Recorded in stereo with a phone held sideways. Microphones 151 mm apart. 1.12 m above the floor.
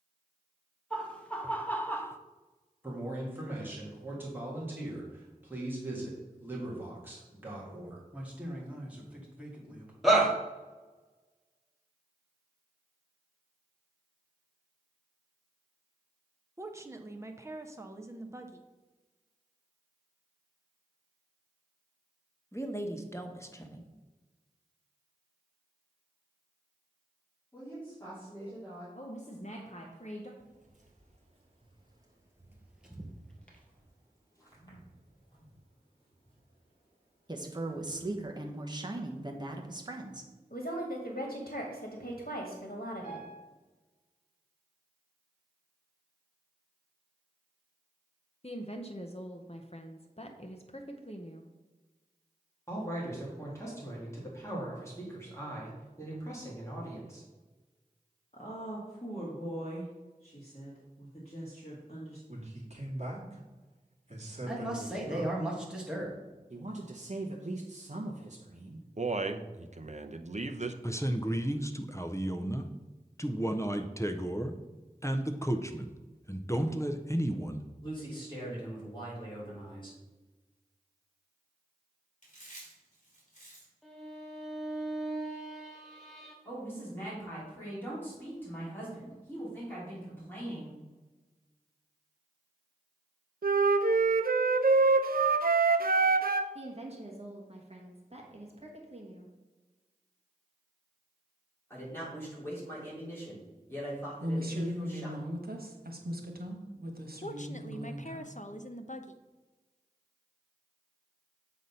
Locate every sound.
0.9 s laughter: 5° left (ahead or behind), 1.4 m; by 2.2 s 15° left (ahead or behind), 0.5 m
2.8 s a man speaking: 15° right (ahead or behind), 2 m
8.1 s a man speaking: 10° right (ahead or behind), 2 m
10.0 s a shout: centre (ahead or behind), 2.0 m
16.6 s a woman speaking: 20° right (ahead or behind), 0.6 m
22.5 s a woman speaking: 20° left (ahead or behind), 0.8 m
27.5 s a woman speaking: 15° left (ahead or behind), 3 m
28.9 s a woman speaking: 50° left (ahead or behind), 0.8 m
30.4 s footsteps: 55° right (ahead or behind), 1.9 m; by 38.3 s 45° left (ahead or behind), 4.5 m
37.3 s a woman speaking: 30° right (ahead or behind), 1.0 m
40.5 s a woman speaking: 85° left, 1.4 m
43.0 s a piano: 50° left (ahead or behind), 3.5 m
48.4 s a woman speaking: 40° left (ahead or behind), 0.6 m
52.7 s a man speaking: 20° left (ahead or behind), 1.8 m
58.3 s a woman speaking: 45° left (ahead or behind), 1.5 m
62.3 s a man speaking: 45° right (ahead or behind), 2 m
64.5 s a man speaking: 5° right (ahead or behind), 1.7 m
66.5 s a woman speaking: 50° right (ahead or behind), 0.8 m
69.0 s a man speaking: 50° right (ahead or behind), 0.6 m
70.8 s a man speaking: 20° left (ahead or behind), 0.5 m
77.8 s a man speaking: 30° left (ahead or behind), 3 m
82.2 s chewing: 50° left (ahead or behind), 3 m
83.8 s a violin: centre (ahead or behind), 1.5 m
86.5 s a woman speaking: 15° left (ahead or behind), 3.5 m
93.4 s a flute: 70° right (ahead or behind), 0.5 m
96.5 s a woman speaking: 45° right (ahead or behind), 1.3 m
101.7 s a man speaking: 15° left (ahead or behind), 3 m
104.2 s a woman speaking: 80° right, 1.2 m
107.2 s a woman speaking: 55° left (ahead or behind), 0.5 m